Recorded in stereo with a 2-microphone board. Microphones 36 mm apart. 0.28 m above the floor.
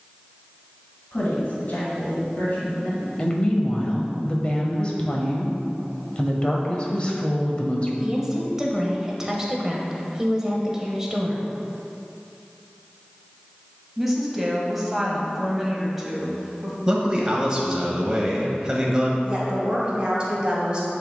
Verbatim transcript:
puddings, which I pulled version of them. And meanwhile, the band was playing, and the darkness was full of the most... The instant Debray had touched the ground, he was at the carriage door. Missus Dale was silent for a minute or two. Luckily, Alice was out of the way, and having gone... Yet the work now to be done was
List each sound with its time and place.
1.1 s a woman speaking: 50° left (ahead or behind), 1.9 m
3.2 s a woman speaking: 30° left (ahead or behind), 1.0 m
8.0 s a woman speaking: 15° right (ahead or behind), 1.0 m
14.0 s a woman speaking: 5° right (ahead or behind), 1.4 m
16.9 s a man speaking: 20° right (ahead or behind), 1.1 m
19.2 s a woman speaking: 25° right (ahead or behind), 2.5 m